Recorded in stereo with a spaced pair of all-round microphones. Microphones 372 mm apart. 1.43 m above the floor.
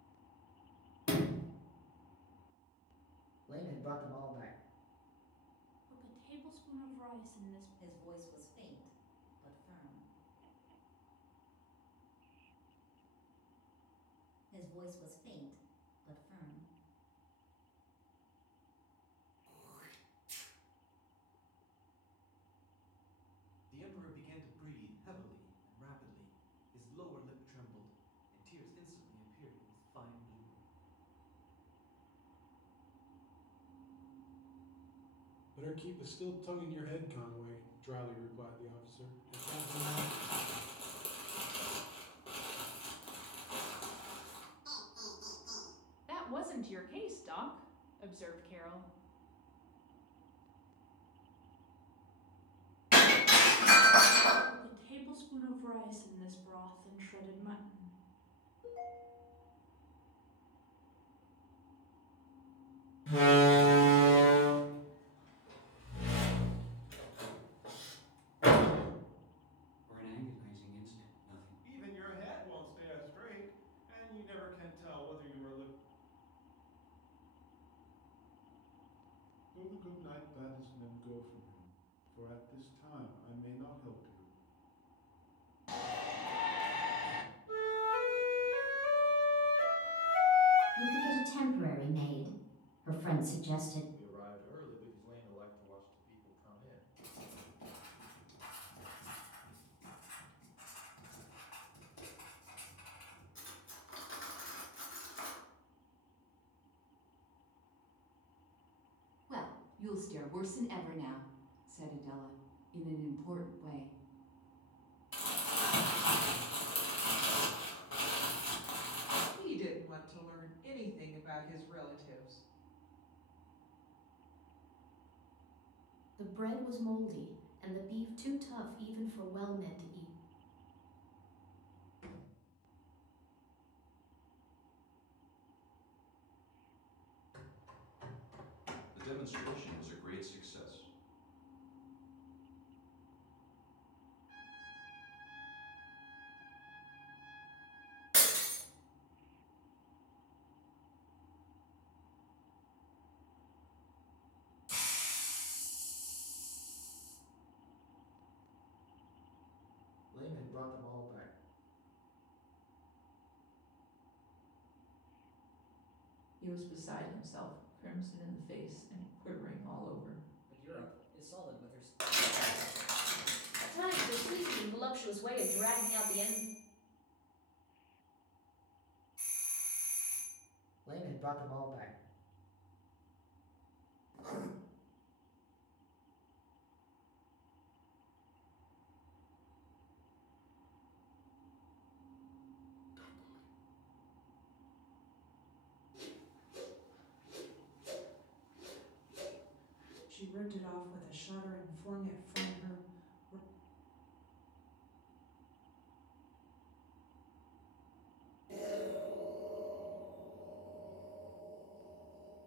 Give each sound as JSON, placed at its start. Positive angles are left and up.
{"t": 1.1, "sound": "a sliding door", "side_deg": 45, "distance_m": 0.8}
{"t": 3.5, "sound": "a man speaking", "side_deg": 20, "distance_m": 0.7}
{"t": 5.9, "sound": "a woman speaking", "side_deg": -65, "distance_m": 0.6}
{"t": 7.8, "sound": "a woman speaking", "side_deg": 65, "distance_m": 1.4}
{"t": 14.5, "sound": "a woman speaking", "side_deg": 45, "distance_m": 1.9}
{"t": 19.5, "sound": "throat clearing", "side_deg": -80, "distance_m": 0.5}
{"t": 23.7, "sound": "a man speaking", "side_deg": 40, "distance_m": 1.1}
{"t": 35.6, "sound": "a man speaking", "side_deg": 15, "distance_m": 0.6}
{"t": 39.3, "sound": "crumpling", "side_deg": 15, "distance_m": 0.6}
{"t": 44.6, "sound": "laughter", "side_deg": -25, "distance_m": 1.0}
{"t": 46.1, "sound": "a woman speaking", "side_deg": -5, "distance_m": 0.6}
{"t": 52.9, "sound": "breaking glass", "side_deg": 25, "distance_m": 1.4}
{"t": 54.5, "sound": "a woman speaking", "side_deg": -35, "distance_m": 0.6}
{"t": 58.6, "sound": "a ringtone", "side_deg": 40, "distance_m": 0.8}
{"t": 63.1, "sound": "a door slam", "side_deg": 35, "distance_m": 0.7}
{"t": 69.9, "sound": "a man speaking", "side_deg": 90, "distance_m": 1.4}
{"t": 71.6, "sound": "a man speaking", "side_deg": 30, "distance_m": 0.9}
{"t": 79.5, "sound": "a man speaking", "side_deg": 40, "distance_m": 1.1}
{"t": 85.7, "sound": "a shout", "side_deg": 70, "distance_m": 0.5}
{"t": 87.5, "sound": "a flute", "side_deg": 55, "distance_m": 0.6}
{"t": 90.8, "sound": "a woman speaking", "side_deg": 45, "distance_m": 1.8}
{"t": 93.9, "sound": "a man speaking", "side_deg": 10, "distance_m": 1.2}
{"t": 97.0, "sound": "writing", "side_deg": 75, "distance_m": 1.2}
{"t": 103.3, "sound": "cutlery clinking", "side_deg": 35, "distance_m": 0.7}
{"t": 109.3, "sound": "a woman speaking", "side_deg": -70, "distance_m": 0.9}
{"t": 115.1, "sound": "crumpling", "side_deg": 70, "distance_m": 0.9}
{"t": 119.4, "sound": "a woman speaking", "side_deg": 50, "distance_m": 1.7}
{"t": 126.2, "sound": "a woman speaking", "side_deg": -80, "distance_m": 0.7}
{"t": 132.0, "sound": "a thud", "side_deg": 40, "distance_m": 1.4}
{"t": 137.3, "sound": "running footsteps", "side_deg": -15, "distance_m": 1.7}
{"t": 138.9, "sound": "a man speaking", "side_deg": 60, "distance_m": 0.9}
{"t": 144.3, "sound": "a trumpet", "side_deg": 45, "distance_m": 1.6}
{"t": 148.1, "sound": "breaking glass", "side_deg": -30, "distance_m": 1.7}
{"t": 154.7, "sound": "a hiss", "side_deg": 55, "distance_m": 0.8}
{"t": 160.1, "sound": "a man speaking", "side_deg": 55, "distance_m": 1.0}
{"t": 166.4, "sound": "a woman speaking", "side_deg": 60, "distance_m": 1.6}
{"t": 170.5, "sound": "a man speaking", "side_deg": -5, "distance_m": 0.8}
{"t": 172.0, "sound": "tearing paper", "side_deg": -45, "distance_m": 0.6}
{"t": 173.6, "sound": "a woman speaking", "side_deg": 25, "distance_m": 1.1}
{"t": 175.4, "sound": "a doorbell", "side_deg": 10, "distance_m": 0.5}
{"t": 180.9, "sound": "a man speaking", "side_deg": 10, "distance_m": 0.7}
{"t": 184.1, "sound": "writing", "side_deg": -75, "distance_m": 0.6}
{"t": 193.0, "sound": "whispering", "side_deg": 10, "distance_m": 0.6}
{"t": 195.9, "sound": "a whoosh", "side_deg": 40, "distance_m": 1.3}
{"t": 200.1, "sound": "a woman speaking", "side_deg": 45, "distance_m": 1.4}
{"t": 202.4, "sound": "a snare drum", "side_deg": 30, "distance_m": 0.8}
{"t": 208.5, "sound": "an explosion", "side_deg": -60, "distance_m": 0.8}